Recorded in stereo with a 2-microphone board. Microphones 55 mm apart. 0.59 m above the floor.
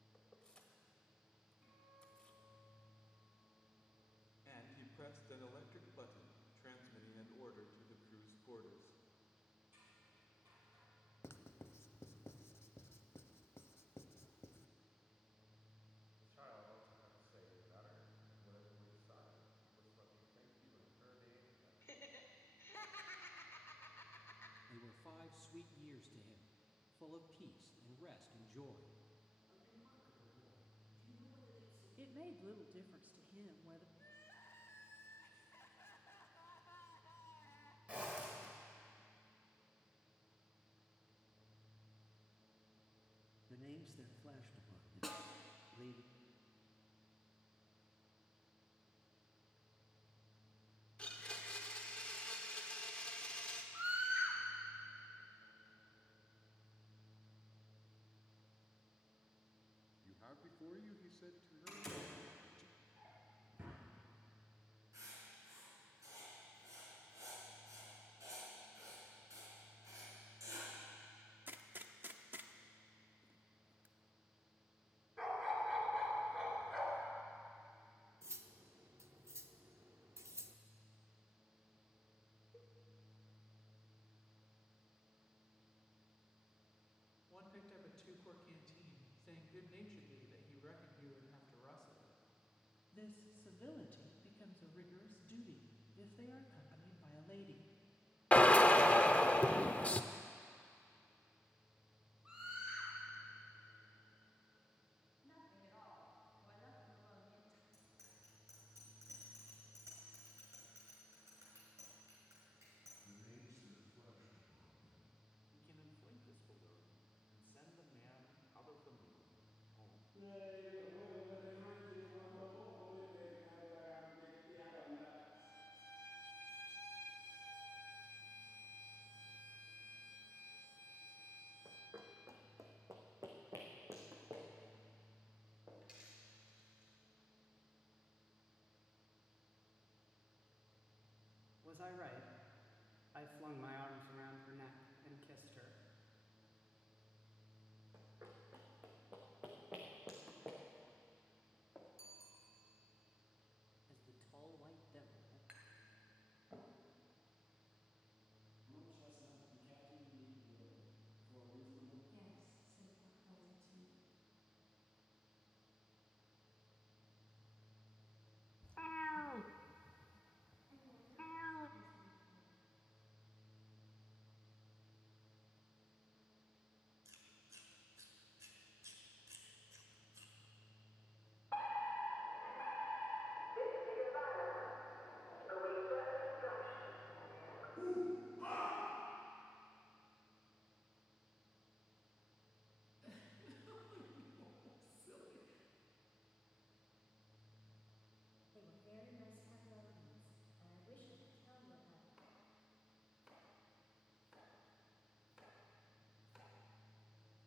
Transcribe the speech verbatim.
And he pressed an electric button, transmitting an order to the crew's quarters. The child also had to say better, whatever we decide. Let's fucking thank you and her name. They were five sweet years to him, full of peace and rest and joy. It made little difference to him whether the names that flashed upon him, Lady. You have before you, he said to her. One picked up a two-quart canteen, saying good-naturedly that he reckoned he would have to rustle it. This civility becomes a rigorous duty if they are accompanied by a lady. Nothing at all. Why not go on it? The names that flash. We can inflate this balloon and send the man out of the moon home. Was I right? I flung my arms around her neck and kissed her. As the tall white devil. One chestnut and Captain Lee for a reasonable. Yes, said Buckholz. Ow!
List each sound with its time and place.
0.1 s keys jangling: 15° left (ahead or behind), 1.4 m
1.6 s a guitar: 40° right (ahead or behind), 5.5 m
4.5 s a man speaking: 55° left (ahead or behind), 1.3 m
9.7 s scissors: 45° right (ahead or behind), 5.5 m
11.2 s writing: 50° left (ahead or behind), 0.7 m
16.2 s a man speaking: 40° right (ahead or behind), 2.5 m
21.8 s laughter: 45° left (ahead or behind), 1.4 m
24.7 s a man speaking: 5° left (ahead or behind), 0.8 m
29.5 s a man speaking: 35° right (ahead or behind), 5.5 m
32.0 s a woman speaking: 30° right (ahead or behind), 0.9 m
34.0 s crying: 50° left (ahead or behind), 0.7 m
37.9 s a zipper: 25° right (ahead or behind), 3 m
43.5 s a man speaking: 5° right (ahead or behind), 0.8 m
45.0 s a snare drum: 5° left (ahead or behind), 1.4 m
51.0 s a blender: 20° left (ahead or behind), 1.1 m
53.7 s a scream: 25° right (ahead or behind), 2.5 m
60.0 s a man speaking: 10° left (ahead or behind), 0.8 m
61.7 s a door slam: 5° left (ahead or behind), 4 m
63.0 s a drawer: 30° right (ahead or behind), 4 m
64.9 s writing: 75° right (ahead or behind), 4.5 m
71.5 s a gunshot: 35° right (ahead or behind), 0.7 m
75.2 s a dog barking: 15° right (ahead or behind), 3 m
78.2 s cutlery clinking: 55° right (ahead or behind), 0.6 m
82.5 s a cowbell: 25° left (ahead or behind), 3.5 m
87.3 s a woman speaking: 10° left (ahead or behind), 2 m
92.9 s a woman speaking: 30° left (ahead or behind), 1.1 m
98.3 s a drill: 25° left (ahead or behind), 0.6 m
102.2 s a scream: 20° right (ahead or behind), 6 m
105.2 s a woman speaking: 5° left (ahead or behind), 3.5 m
107.7 s a bicycle bell: 65° right (ahead or behind), 5.5 m
113.0 s a man speaking: 65° right (ahead or behind), 5 m
115.5 s a man speaking: 35° left (ahead or behind), 1.9 m
120.1 s laughter: 80° right, 4.5 m
125.3 s a violin: 60° left (ahead or behind), 1.6 m
131.7 s running footsteps: 45° right (ahead or behind), 1.5 m; by 135.8 s 65° right (ahead or behind), 4 m
135.8 s a dropped coin: 20° right (ahead or behind), 4 m
141.6 s a man speaking: 40° right (ahead or behind), 1.5 m
147.9 s running footsteps: 55° right (ahead or behind), 3 m; by 151.9 s 20° left (ahead or behind), 3.5 m
152.0 s a bicycle bell: 70° left (ahead or behind), 2.5 m
153.9 s a man speaking: 20° left (ahead or behind), 1.4 m
155.5 s tapping: 20° right (ahead or behind), 1.9 m
158.7 s a man speaking: 30° right (ahead or behind), 5.5 m
162.1 s a woman speaking: 60° right (ahead or behind), 5 m
168.6 s a cat meowing: 25° left (ahead or behind), 0.5 m
170.7 s a woman speaking: 80° right, 5 m
177.1 s chewing: 75° right (ahead or behind), 1.6 m
181.5 s a fire alarm: 40° left (ahead or behind), 3 m
187.8 s a shout: 20° left (ahead or behind), 2 m
193.0 s a giggle: 5° left (ahead or behind), 3.5 m
198.5 s a woman speaking: 30° left (ahead or behind), 2.5 m
202.2 s chopping: 15° right (ahead or behind), 3.5 m